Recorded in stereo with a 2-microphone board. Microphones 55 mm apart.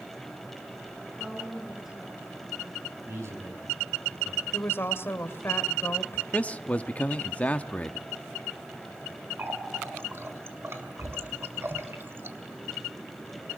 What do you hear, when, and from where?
1.2 s a woman speaking: 10° right (ahead or behind), 6.5 m; by 3.0 s 5° right (ahead or behind), 8 m
3.0 s a man speaking: 60° right (ahead or behind), 6.5 m
4.5 s a woman speaking: 50° left (ahead or behind), 2.0 m
6.3 s a man speaking: 30° left (ahead or behind), 0.7 m
9.4 s a running tap: 50° right (ahead or behind), 1.6 m